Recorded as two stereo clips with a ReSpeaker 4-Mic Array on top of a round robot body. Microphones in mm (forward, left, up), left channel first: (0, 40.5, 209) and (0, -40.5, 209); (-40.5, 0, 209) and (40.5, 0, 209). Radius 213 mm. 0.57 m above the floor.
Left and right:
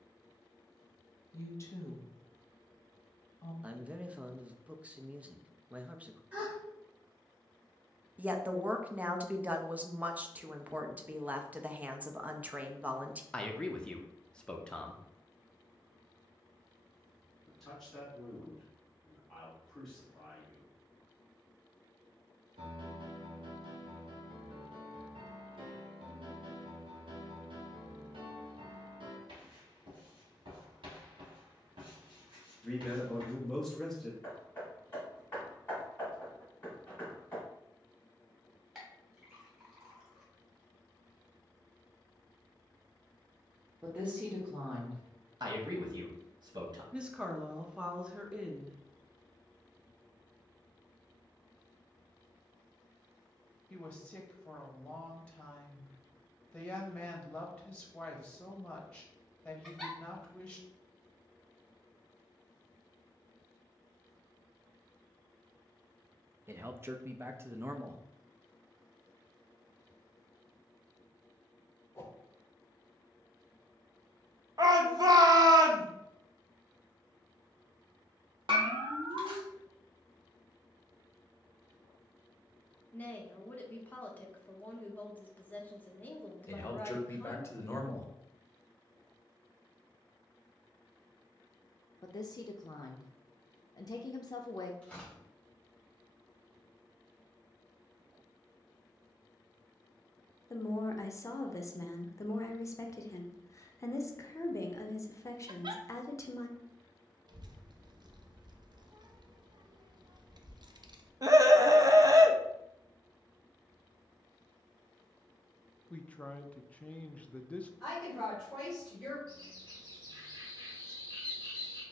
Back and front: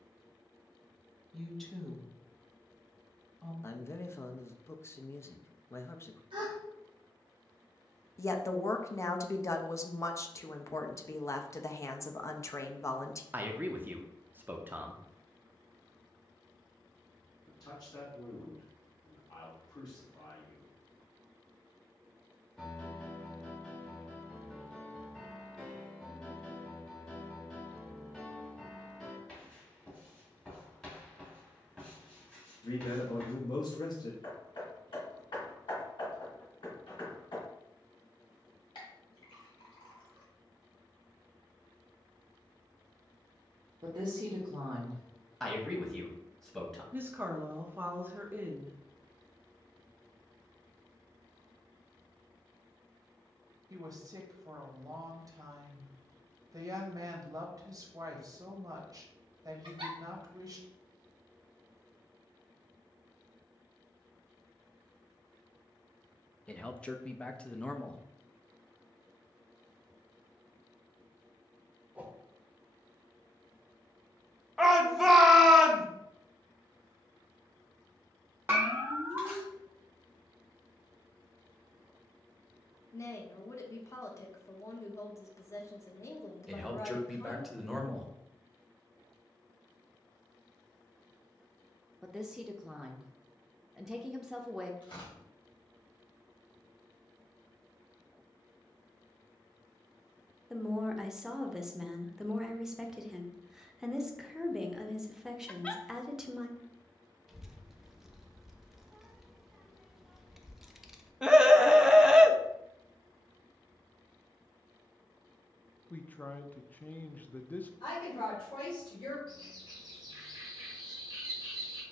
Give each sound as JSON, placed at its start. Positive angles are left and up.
{"t": 1.3, "sound": "a woman speaking", "azimuth_deg": 95, "distance_m": 1.3}
{"t": 3.6, "sound": "a man speaking", "azimuth_deg": -150, "distance_m": 0.7}
{"t": 6.3, "sound": "a gasp", "azimuth_deg": -15, "distance_m": 1.6}
{"t": 8.2, "sound": "a woman speaking", "azimuth_deg": -150, "distance_m": 0.7}
{"t": 13.3, "sound": "a man speaking", "azimuth_deg": 30, "distance_m": 0.7}
{"t": 17.4, "sound": "a man speaking", "azimuth_deg": 175, "distance_m": 1.6}
{"t": 22.6, "sound": "a piano", "azimuth_deg": -95, "distance_m": 0.5}
{"t": 29.3, "sound": "writing", "azimuth_deg": -95, "distance_m": 0.6}
{"t": 32.6, "sound": "a man speaking", "azimuth_deg": 175, "distance_m": 0.9}
{"t": 34.2, "sound": "hammering", "azimuth_deg": 160, "distance_m": 2.0}
{"t": 38.8, "sound": "a clink", "azimuth_deg": -175, "distance_m": 1.8}
{"t": 43.8, "sound": "a woman speaking", "azimuth_deg": -15, "distance_m": 1.1}
{"t": 45.4, "sound": "a man speaking", "azimuth_deg": -95, "distance_m": 1.2}
{"t": 46.9, "sound": "a woman speaking", "azimuth_deg": -25, "distance_m": 0.9}
{"t": 53.7, "sound": "a woman speaking", "azimuth_deg": 20, "distance_m": 1.1}
{"t": 59.6, "sound": "a giggle", "azimuth_deg": 0, "distance_m": 1.5}
{"t": 66.5, "sound": "a man speaking", "azimuth_deg": -115, "distance_m": 0.7}
{"t": 72.0, "sound": "a whoosh", "azimuth_deg": 60, "distance_m": 0.9}
{"t": 74.6, "sound": "a shout", "azimuth_deg": -85, "distance_m": 1.0}
{"t": 78.5, "sound": "a bell", "azimuth_deg": -70, "distance_m": 0.9}
{"t": 82.9, "sound": "a woman speaking", "azimuth_deg": 150, "distance_m": 0.9}
{"t": 86.5, "sound": "a man speaking", "azimuth_deg": 85, "distance_m": 1.0}
{"t": 92.0, "sound": "a woman speaking", "azimuth_deg": 85, "distance_m": 0.7}
{"t": 94.8, "sound": "tearing paper", "azimuth_deg": 165, "distance_m": 2.0}
{"t": 100.5, "sound": "a woman speaking", "azimuth_deg": 80, "distance_m": 0.8}
{"t": 105.5, "sound": "a giggle", "azimuth_deg": -105, "distance_m": 0.6}
{"t": 107.3, "sound": "a child speaking", "azimuth_deg": -85, "distance_m": 0.8}
{"t": 111.2, "sound": "a scream", "azimuth_deg": -80, "distance_m": 0.7}
{"t": 115.9, "sound": "a man speaking", "azimuth_deg": 140, "distance_m": 0.6}
{"t": 117.8, "sound": "a woman speaking", "azimuth_deg": 175, "distance_m": 2.0}
{"t": 119.3, "sound": "a bird", "azimuth_deg": -40, "distance_m": 1.8}